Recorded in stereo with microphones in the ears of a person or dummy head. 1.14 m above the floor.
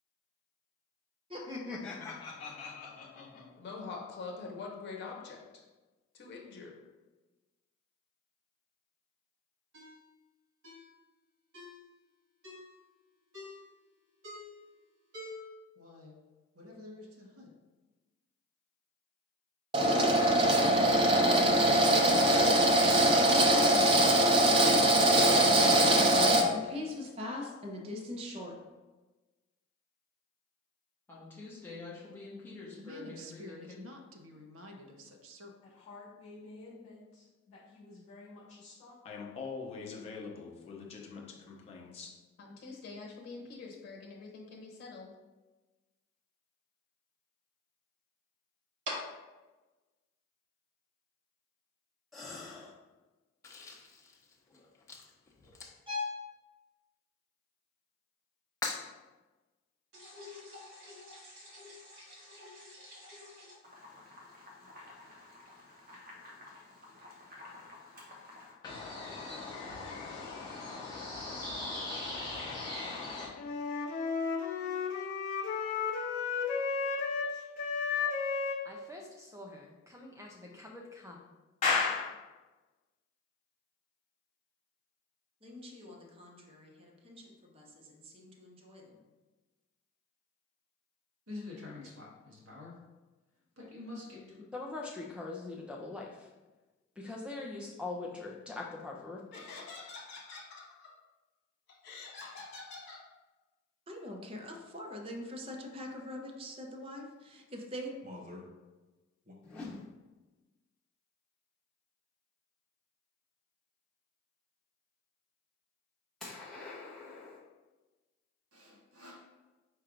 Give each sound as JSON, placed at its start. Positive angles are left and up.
{"t": 1.3, "sound": "laughter", "side_deg": -30, "distance_m": 0.7}
{"t": 3.6, "sound": "a woman speaking", "side_deg": 55, "distance_m": 1.0}
{"t": 9.7, "sound": "a ringtone", "side_deg": -75, "distance_m": 1.7}
{"t": 15.8, "sound": "a man speaking", "side_deg": -75, "distance_m": 0.9}
{"t": 19.7, "sound": "a drill", "side_deg": -25, "distance_m": 0.6}
{"t": 26.5, "sound": "a woman speaking", "side_deg": -30, "distance_m": 0.6}
{"t": 31.1, "sound": "a woman speaking", "side_deg": 10, "distance_m": 1.1}
{"t": 32.8, "sound": "a woman speaking", "side_deg": -75, "distance_m": 0.7}
{"t": 35.6, "sound": "a woman speaking", "side_deg": 35, "distance_m": 1.9}
{"t": 39.0, "sound": "a man speaking", "side_deg": 35, "distance_m": 0.7}
{"t": 42.4, "sound": "a woman speaking", "side_deg": 60, "distance_m": 0.8}
{"t": 48.9, "sound": "a clap", "side_deg": -70, "distance_m": 1.0}
{"t": 52.1, "sound": "a gasp", "side_deg": 0, "distance_m": 0.8}
{"t": 53.4, "sound": "chewing", "side_deg": 20, "distance_m": 0.8}
{"t": 55.9, "sound": "a violin", "side_deg": -30, "distance_m": 1.3}
{"t": 58.6, "sound": "breaking glass", "side_deg": 15, "distance_m": 0.6}
{"t": 59.9, "sound": "dripping", "side_deg": -65, "distance_m": 1.5}
{"t": 63.6, "sound": "boiling", "side_deg": -50, "distance_m": 0.8}
{"t": 68.6, "sound": "a bird", "side_deg": 20, "distance_m": 1.2}
{"t": 73.4, "sound": "a flute", "side_deg": 45, "distance_m": 0.6}
{"t": 78.7, "sound": "a woman speaking", "side_deg": -20, "distance_m": 0.6}
{"t": 81.6, "sound": "a clap", "side_deg": 40, "distance_m": 1.3}
{"t": 85.4, "sound": "a woman speaking", "side_deg": -30, "distance_m": 0.9}
{"t": 91.3, "sound": "a man speaking", "side_deg": -85, "distance_m": 1.4}
{"t": 94.5, "sound": "a woman speaking", "side_deg": -5, "distance_m": 0.6}
{"t": 99.3, "sound": "laughter", "side_deg": 60, "distance_m": 1.4}
{"t": 103.9, "sound": "a woman speaking", "side_deg": -30, "distance_m": 0.6}
{"t": 108.0, "sound": "a man speaking", "side_deg": -45, "distance_m": 0.8}
{"t": 109.4, "sound": "a whoosh", "side_deg": 5, "distance_m": 1.0}
{"t": 116.2, "sound": "a gunshot", "side_deg": -5, "distance_m": 0.9}
{"t": 118.5, "sound": "sawing", "side_deg": -75, "distance_m": 0.7}